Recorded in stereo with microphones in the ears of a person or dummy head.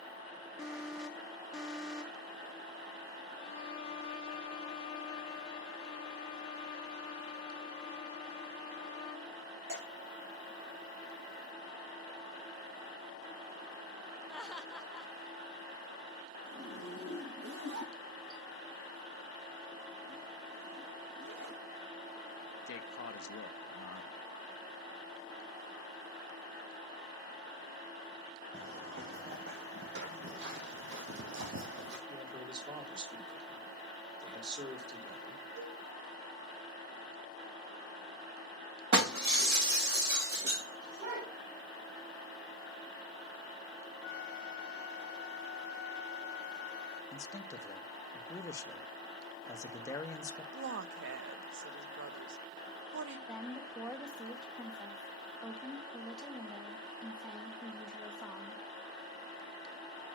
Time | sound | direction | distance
0.6 | an alarm | centre (ahead or behind) | 1.7 m
3.4 | a violin | 35° left (ahead or behind) | 0.9 m
9.7 | dripping | 50° right (ahead or behind) | 3.5 m
14.3 | laughter | 5° left (ahead or behind) | 1.0 m
16.5 | a zipper | 80° right | 5 m
22.7 | a man speaking | 70° left (ahead or behind) | 0.9 m
28.5 | footsteps | 60° right (ahead or behind) | 4.5 m
32.1 | a man speaking | 30° right (ahead or behind) | 3 m
35.6 | a cowbell | 80° right | 2.5 m
38.9 | breaking glass | 50° right (ahead or behind) | 4 m
44.0 | a flute | 60° left (ahead or behind) | 1.3 m
47.1 | a man speaking | 20° left (ahead or behind) | 0.7 m
50.5 | a woman speaking | 65° right (ahead or behind) | 0.8 m
53.3 | a woman speaking | centre (ahead or behind) | 1.2 m